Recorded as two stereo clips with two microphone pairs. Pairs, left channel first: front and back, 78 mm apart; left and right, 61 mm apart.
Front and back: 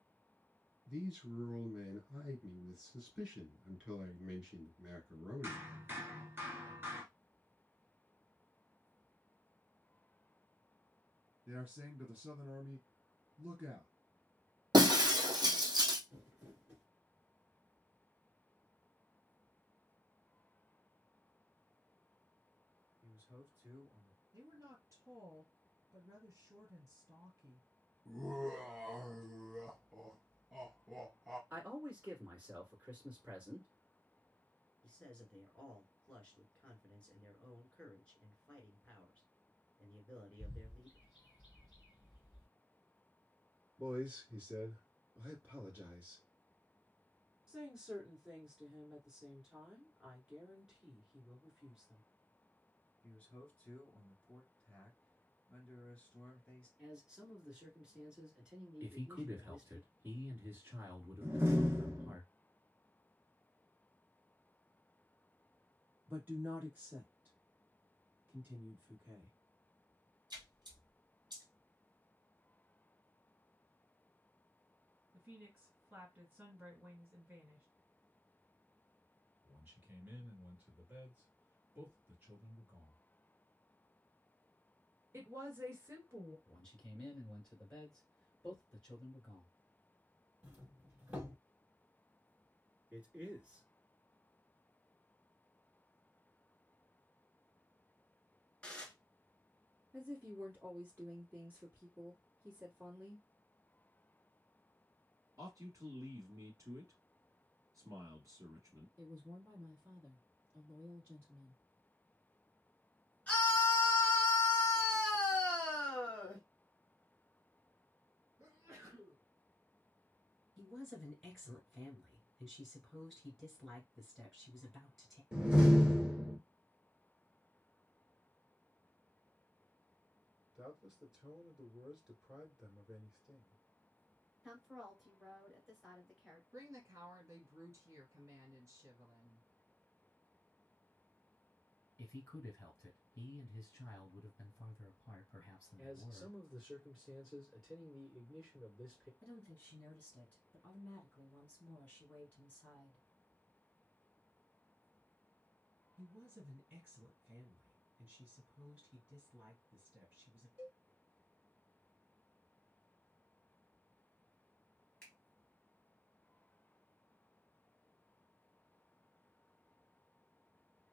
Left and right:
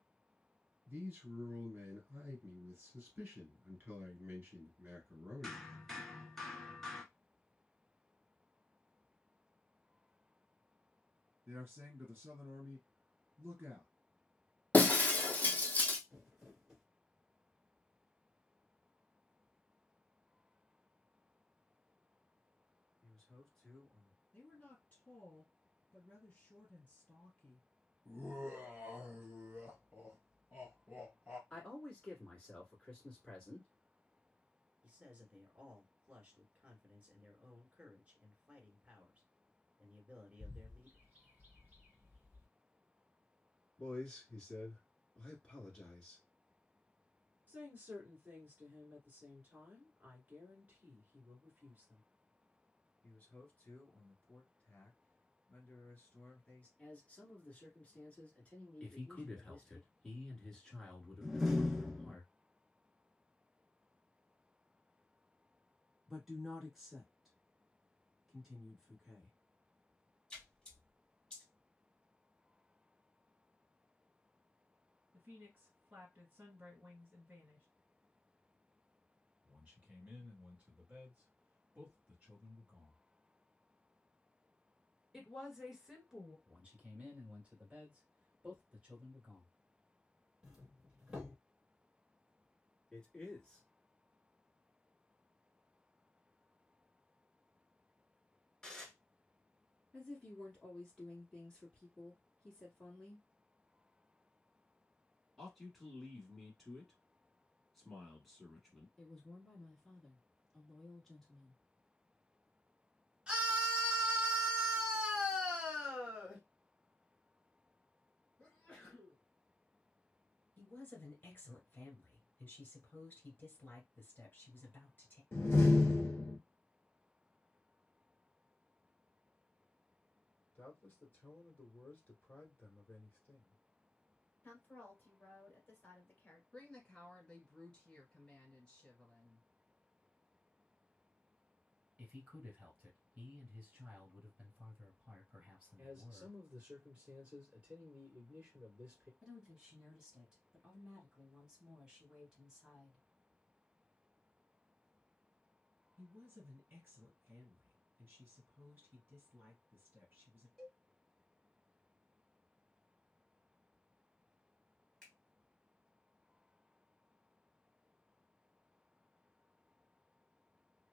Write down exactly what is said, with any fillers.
These rural men eyed me with suspicion until I mentioned macaroni. They are saying to the Southern Army, "Look out." He was hove to on the... They were not tall, but rather short and stocky. I always give myself a Christmas present. He says that they are all flushed with confidence in their own courage and fighting powers, and the ability of their leaders. Boys, he said, I apologize. Saying certain things to him at the same time, I guarantee he will refuse them. He was hove to on the port tack under a storm face. As some of the circumstances attending the... If he could have helped it, he and his child would have been apart. But do not accept, continued Fouquet. The phoenix flapped its sun-bright wings and vanished. When she came in and went to the beds, both the children were gone. It was a simple... When she came in and went to the beds, both the children were gone. It is. As if you weren't always doing things for people, he said fondly. Ought you to leave me to it? Smiled Sir Richmond. It was worn by my father, a loyal gentleman. He was of an excellent family, and she supposed he disliked the step she was about to take. Doubtless the tone of the words deprived them of any sting. Count Ferralti rode at the side of the carriage. Bring the cowardly brute here, commanded Chauvelin. If he could have helped it, he and his child would have been farther apart, perhaps, than As they were. Some of the circumstances attending the ignition of this picture... I don't think she noticed it, but automatically once more she waved him aside. He was of an excellent family, and she supposed he disliked the step she was... A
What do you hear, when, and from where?
0.9 s a man speaking: 100° right, 2.0 m
5.4 s hammering: 170° left, 1.0 m
11.5 s a man speaking: 115° right, 2 m
14.7 s breaking glass: 155° left, 0.8 m
16.1 s crumpling: 150° right, 1.6 m
23.0 s a man speaking: 165° left, 1.4 m
24.3 s a woman speaking: 145° left, 1.9 m
28.1 s laughter: 90° right, 2.0 m
31.5 s a man speaking: 140° left, 1.4 m
34.8 s a man speaking: 55° right, 1.2 m
40.4 s a bird: 105° right, 2.0 m
43.8 s a man speaking: 140° left, 1.2 m
47.5 s a woman speaking: 105° right, 1.5 m
53.0 s a man speaking: 60° left, 1.4 m
56.8 s a man speaking: 120° left, 1.2 m
58.8 s a man speaking: 160° left, 1.3 m
61.2 s a door slam: 170° right, 0.8 m
66.1 s a woman speaking: 175° right, 1.3 m
70.3 s a splash: 165° left, 1.2 m
75.1 s a woman speaking: 120° right, 2 m
79.4 s a man speaking: 130° right, 1.6 m
85.1 s a woman speaking: 170° right, 1.3 m
86.5 s a man speaking: 65° right, 1.4 m
90.4 s a doorbell: 150° right, 1.6 m
92.9 s a man speaking: 140° left, 1.3 m
98.6 s dishes clattering: 40° left, 0.9 m
99.9 s a woman speaking: 140° left, 1.2 m
105.4 s a man speaking: 175° left, 1.6 m
109.0 s a woman speaking: 160° left, 1.2 m
113.3 s a scream: 40° right, 1.4 m
118.4 s a sneeze: 160° left, 2 m
120.6 s a woman speaking: 85° left, 1.5 m
125.3 s a door slam: 105° left, 1.3 m
130.6 s a man speaking: 100° left, 1.3 m
134.4 s a woman speaking: 95° left, 1.5 m
136.5 s a woman speaking: 160° left, 1.9 m
142.0 s a man speaking: 45° right, 1.6 m
145.8 s a man speaking: 105° right, 1.7 m
149.2 s a woman speaking: 30° right, 1.6 m
156.0 s a woman speaking: 115° right, 2 m
160.6 s a cowbell: 175° left, 1.7 m
165.0 s a finger snap: 50° left, 1.5 m